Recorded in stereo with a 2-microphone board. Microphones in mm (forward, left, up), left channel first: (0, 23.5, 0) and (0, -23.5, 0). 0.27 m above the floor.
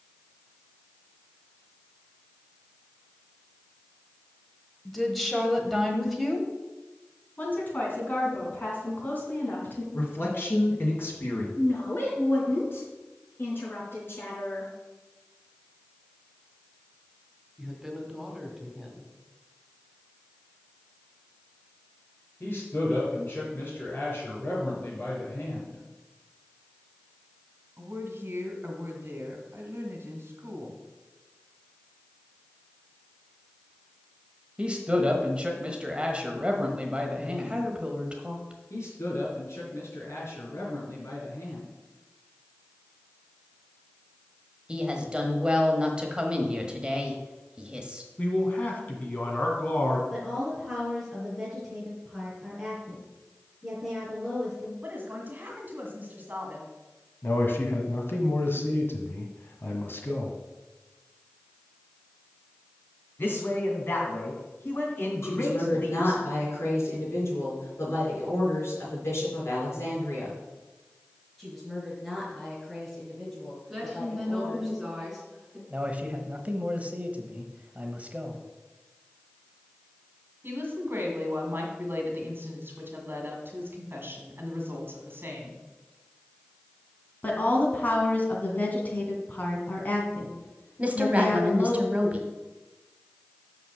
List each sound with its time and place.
4.8 s a woman speaking: centre (ahead or behind), 1.4 m
7.4 s a woman speaking: 40° left (ahead or behind), 3 m
9.9 s a man speaking: 50° left (ahead or behind), 2 m
11.6 s a woman speaking: 55° left (ahead or behind), 4.5 m
17.6 s a woman speaking: 10° right (ahead or behind), 1.7 m
22.4 s a man speaking: 45° left (ahead or behind), 4.5 m
27.8 s a woman speaking: 55° right (ahead or behind), 2 m
34.6 s a man speaking: 25° right (ahead or behind), 1.3 m
37.2 s a woman speaking: 25° right (ahead or behind), 1.4 m
38.7 s a man speaking: 75° left (ahead or behind), 4 m
44.7 s a woman speaking: 20° right (ahead or behind), 1.3 m
48.2 s a man speaking: 30° left (ahead or behind), 2 m
50.1 s a woman speaking: 5° left (ahead or behind), 3 m
54.8 s a woman speaking: 40° right (ahead or behind), 1.8 m
57.2 s a man speaking: 55° left (ahead or behind), 1.7 m
63.2 s a man speaking: 50° left (ahead or behind), 2.5 m
65.2 s a woman speaking: 70° left (ahead or behind), 4.5 m
71.4 s a woman speaking: 5° left (ahead or behind), 4.5 m
73.7 s a woman speaking: centre (ahead or behind), 3.5 m
75.7 s a man speaking: 30° right (ahead or behind), 1.1 m
80.4 s a woman speaking: 50° right (ahead or behind), 1.9 m
87.2 s a woman speaking: 40° left (ahead or behind), 2 m
90.8 s a woman speaking: 30° right (ahead or behind), 1.4 m